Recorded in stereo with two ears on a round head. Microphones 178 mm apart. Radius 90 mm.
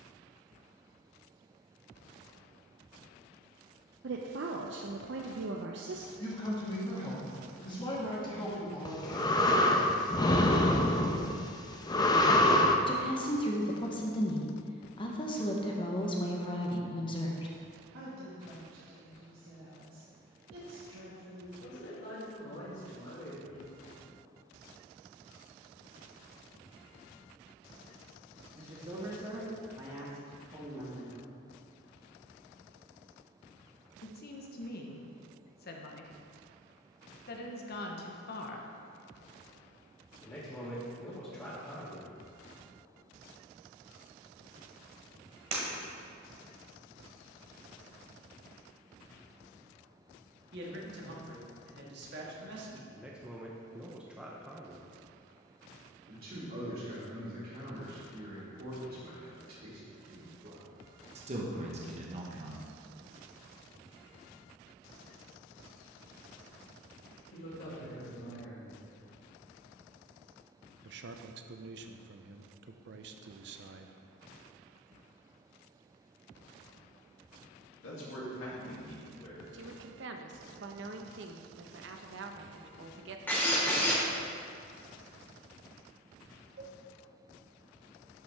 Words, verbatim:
But it follows from the point of view of our system. You've come to me for help. It's my right to help you, Oliver. After passing through the Porte Saint-Denis, Athos looked at Raoul's way of riding and observed. How delightful to meet you, Monsieur Aramis. It's dreadfully... Wasn't it like the rides to Mariembourg? Mister Silver, sir? I asked only one member. It seems to me, said Mike, that it has gone too far. The next moment, he almost tried to pound him. He had written to Humphrey and had dispatched the messenger. The next moment, he almost tried to pound him. The two others got beneath the counters, fearing Porthos might have a taste of human blood. Still, Kerensky did not come. He looked up at her admiringly. A sharp exclamation from him took Bryce to his side. That's worth packing, Claire. You would confound us by knowing things that were out of our range altogether.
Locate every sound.
4.0 s a woman speaking: 60° right (ahead or behind), 0.5 m
6.2 s a man speaking: 25° left (ahead or behind), 1.8 m
8.8 s breathing: 20° left (ahead or behind), 0.6 m
12.9 s a woman speaking: 25° left (ahead or behind), 0.9 m
17.9 s a woman speaking: 70° right (ahead or behind), 1.7 m
21.6 s a man speaking: 80° left, 3 m
28.6 s a man speaking: 30° right (ahead or behind), 1.7 m
34.0 s a woman speaking: 50° left (ahead or behind), 1.0 m
40.2 s a man speaking: 15° left (ahead or behind), 1.8 m
45.5 s breaking glass: 35° right (ahead or behind), 1.7 m
50.5 s a man speaking: 55° right (ahead or behind), 1.6 m
52.9 s a man speaking: 5° right (ahead or behind), 0.7 m
56.1 s a man speaking: 45° right (ahead or behind), 3 m
61.1 s a man speaking: 35° right (ahead or behind), 1.1 m
67.3 s a man speaking: 70° left (ahead or behind), 2 m
70.8 s a man speaking: 60° right (ahead or behind), 0.6 m
77.8 s a man speaking: 70° left (ahead or behind), 2.5 m
79.5 s a woman speaking: 60° right (ahead or behind), 0.7 m
83.3 s a drill: 10° left (ahead or behind), 1.6 m
86.6 s a cowbell: 75° right (ahead or behind), 1.4 m